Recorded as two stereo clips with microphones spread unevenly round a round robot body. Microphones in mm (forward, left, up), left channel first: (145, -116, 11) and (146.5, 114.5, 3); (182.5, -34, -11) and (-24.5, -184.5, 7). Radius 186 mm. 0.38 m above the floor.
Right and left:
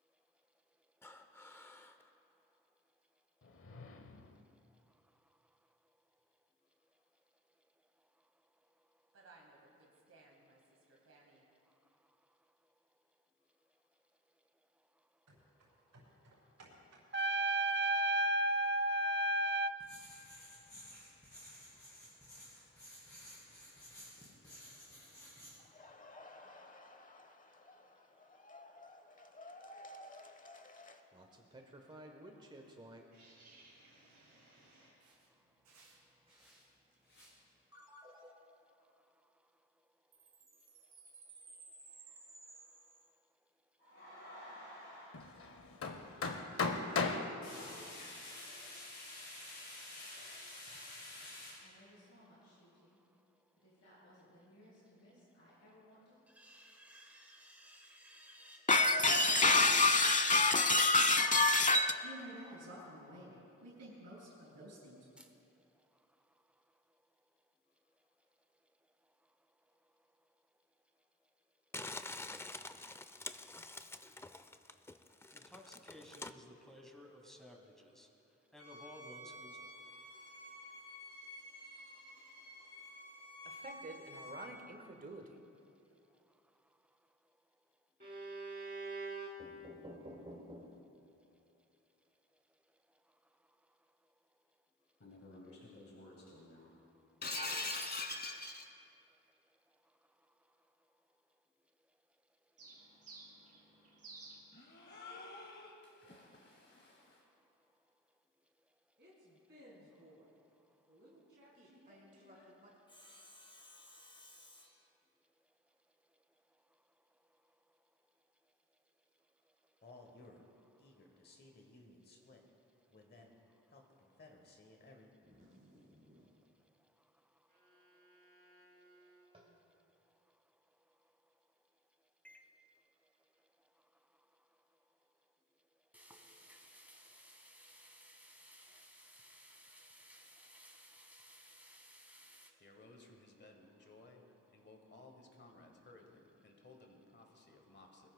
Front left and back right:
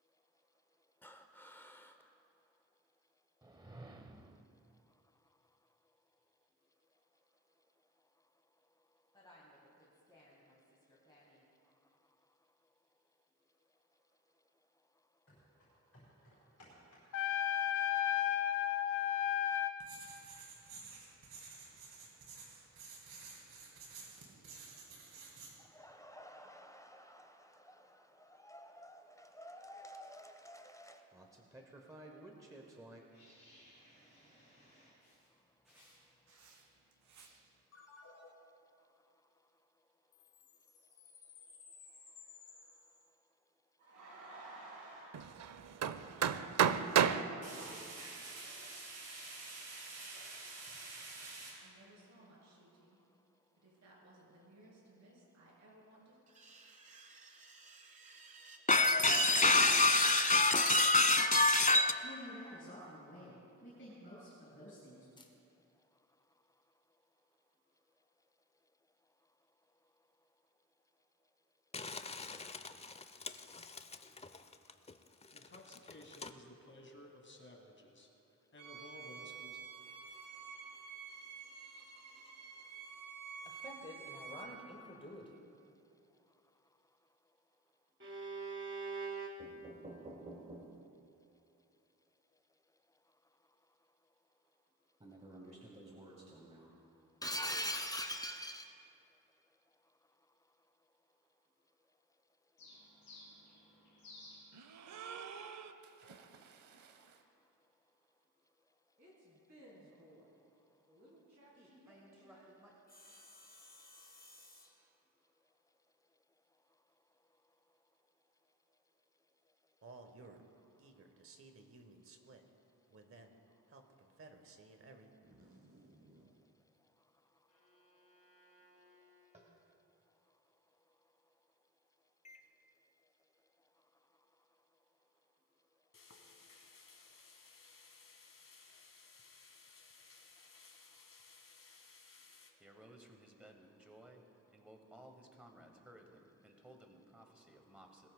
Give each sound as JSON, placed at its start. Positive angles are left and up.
{"t": 1.0, "sound": "breathing", "azimuth_deg": -20, "distance_m": 0.7}
{"t": 3.4, "sound": "a whoosh", "azimuth_deg": -70, "distance_m": 1.0}
{"t": 9.1, "sound": "a woman speaking", "azimuth_deg": 115, "distance_m": 2.5}
{"t": 15.3, "sound": "running footsteps", "azimuth_deg": 100, "distance_m": 6.0}
{"t": 17.1, "sound": "a trumpet", "azimuth_deg": 40, "distance_m": 0.6}
{"t": 19.8, "sound": "writing", "azimuth_deg": -170, "distance_m": 3.0}
{"t": 25.6, "sound": "laughter", "azimuth_deg": -40, "distance_m": 1.5}
{"t": 31.1, "sound": "a man speaking", "azimuth_deg": 140, "distance_m": 0.8}
{"t": 33.1, "sound": "a bird", "azimuth_deg": 110, "distance_m": 5.0}
{"t": 35.0, "sound": "footsteps", "azimuth_deg": 105, "distance_m": 2.0}
{"t": 37.7, "sound": "a ringtone", "azimuth_deg": 15, "distance_m": 3.5}
{"t": 40.1, "sound": "a chime", "azimuth_deg": 65, "distance_m": 2.5}
{"t": 43.8, "sound": "laughter", "azimuth_deg": -150, "distance_m": 5.0}
{"t": 45.1, "sound": "hammering", "azimuth_deg": -125, "distance_m": 0.6}
{"t": 47.4, "sound": "frying", "azimuth_deg": -125, "distance_m": 5.5}
{"t": 51.6, "sound": "a woman speaking", "azimuth_deg": -135, "distance_m": 5.0}
{"t": 56.3, "sound": "cutlery clinking", "azimuth_deg": 165, "distance_m": 0.6}
{"t": 58.7, "sound": "breaking glass", "azimuth_deg": -30, "distance_m": 0.7}
{"t": 62.0, "sound": "a woman speaking", "azimuth_deg": 95, "distance_m": 6.0}
{"t": 65.2, "sound": "a camera shutter", "azimuth_deg": 15, "distance_m": 1.3}
{"t": 71.7, "sound": "crumpling", "azimuth_deg": -10, "distance_m": 0.5}
{"t": 75.3, "sound": "a man speaking", "azimuth_deg": 0, "distance_m": 2.0}
{"t": 78.6, "sound": "a violin", "azimuth_deg": -125, "distance_m": 2.0}
{"t": 83.5, "sound": "a man speaking", "azimuth_deg": 90, "distance_m": 1.1}
{"t": 88.0, "sound": "a violin", "azimuth_deg": 155, "distance_m": 0.5}
{"t": 89.4, "sound": "knocking", "azimuth_deg": 150, "distance_m": 1.0}
{"t": 95.0, "sound": "a man speaking", "azimuth_deg": -75, "distance_m": 2.5}
{"t": 97.2, "sound": "breaking glass", "azimuth_deg": -40, "distance_m": 1.5}
{"t": 102.6, "sound": "a bird", "azimuth_deg": 80, "distance_m": 3.5}
{"t": 104.5, "sound": "a gasp", "azimuth_deg": -145, "distance_m": 0.7}
{"t": 105.8, "sound": "a splash", "azimuth_deg": -150, "distance_m": 0.9}
{"t": 109.0, "sound": "a woman speaking", "azimuth_deg": 150, "distance_m": 3.0}
{"t": 111.5, "sound": "a woman speaking", "azimuth_deg": 130, "distance_m": 1.4}
{"t": 112.9, "sound": "sawing", "azimuth_deg": -20, "distance_m": 2.5}
{"t": 119.8, "sound": "a man speaking", "azimuth_deg": -130, "distance_m": 1.3}
{"t": 125.2, "sound": "a zipper", "azimuth_deg": 160, "distance_m": 1.6}
{"t": 127.5, "sound": "a violin", "azimuth_deg": 45, "distance_m": 2.5}
{"t": 129.3, "sound": "tapping", "azimuth_deg": 150, "distance_m": 1.3}
{"t": 132.2, "sound": "a microwave", "azimuth_deg": -5, "distance_m": 1.1}
{"t": 135.9, "sound": "frying", "azimuth_deg": 5, "distance_m": 1.9}
{"t": 142.6, "sound": "a man speaking", "azimuth_deg": -55, "distance_m": 2.0}